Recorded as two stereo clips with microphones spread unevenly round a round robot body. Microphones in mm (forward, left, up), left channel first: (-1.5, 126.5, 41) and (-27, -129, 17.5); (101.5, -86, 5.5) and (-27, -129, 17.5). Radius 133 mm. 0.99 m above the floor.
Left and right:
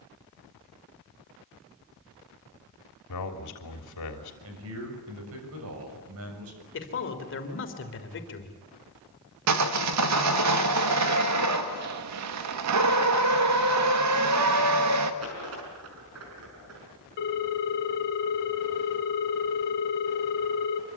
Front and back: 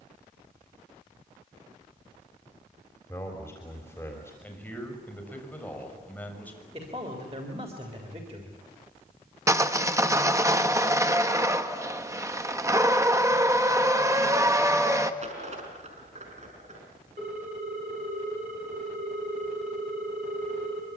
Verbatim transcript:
Now it was going fast, and here, in the thick of it all, a man was... It followed that there must have been a victory.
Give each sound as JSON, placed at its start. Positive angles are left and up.
{"t": 3.1, "sound": "a man speaking", "azimuth_deg": 100, "distance_m": 3.5}
{"t": 4.4, "sound": "a man speaking", "azimuth_deg": -60, "distance_m": 6.5}
{"t": 6.7, "sound": "a man speaking", "azimuth_deg": 130, "distance_m": 3.5}
{"t": 9.5, "sound": "sawing", "azimuth_deg": -90, "distance_m": 1.5}
{"t": 15.2, "sound": "a dropped coin", "azimuth_deg": -130, "distance_m": 5.0}
{"t": 17.2, "sound": "a ringtone", "azimuth_deg": 130, "distance_m": 2.0}